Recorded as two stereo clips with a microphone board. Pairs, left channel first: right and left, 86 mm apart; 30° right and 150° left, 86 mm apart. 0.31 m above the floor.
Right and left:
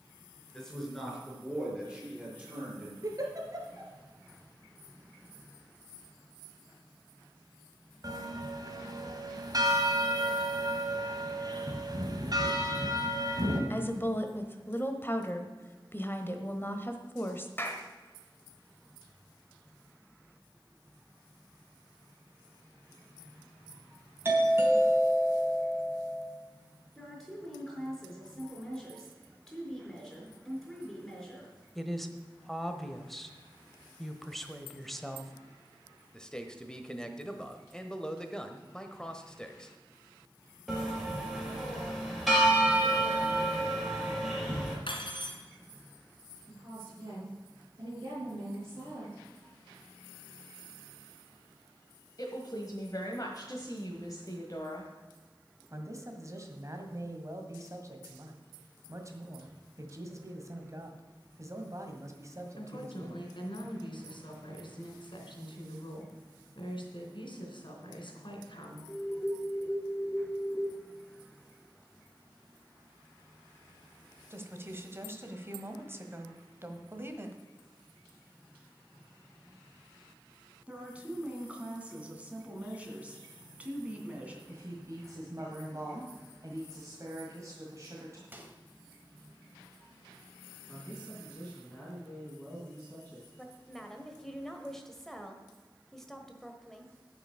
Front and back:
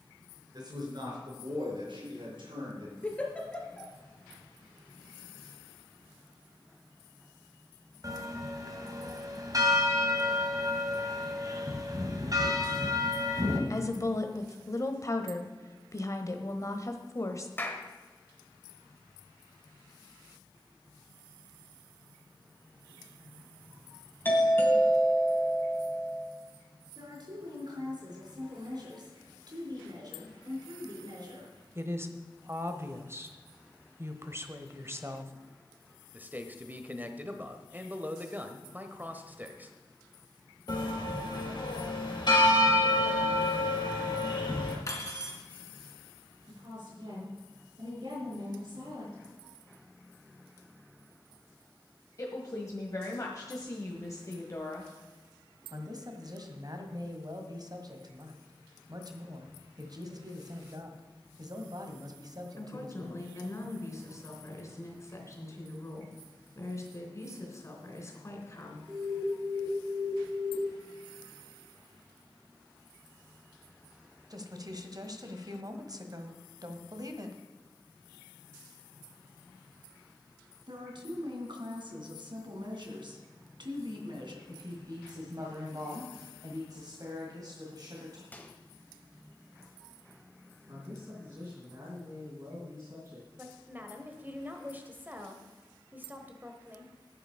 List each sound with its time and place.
0.5 s a man speaking: 175° right, 4 m; by 2.9 s 160° left, 7 m
3.0 s a giggle: 45° left, 2 m
8.0 s a bell: 115° left, 1.9 m
13.7 s a woman speaking: 45° right, 1.0 m
17.6 s a clap: 65° right, 1.3 m
24.2 s a doorbell: 30° left, 3 m
26.9 s a woman speaking: straight behind, 4.5 m
31.8 s a woman speaking: 175° right, 1.1 m
36.1 s a man speaking: 160° right, 1.0 m
40.7 s a bell: straight ahead, 4.5 m
44.9 s cutlery clinking: 80° right, 2 m
46.5 s a woman speaking: 145° left, 5.5 m
52.2 s a woman speaking: 65° right, 1.5 m
55.7 s a man speaking: 130° left, 1.8 m
62.5 s a woman speaking: 85° right, 3 m
68.9 s an alarm: 160° right, 2 m
74.3 s a woman speaking: 145° left, 1.4 m
80.7 s a woman speaking: 165° left, 2.5 m
84.5 s a woman speaking: 130° left, 2 m
88.3 s a microwave: 30° left, 1.4 m
90.7 s a man speaking: 170° right, 3 m
93.4 s a woman speaking: 170° right, 1.5 m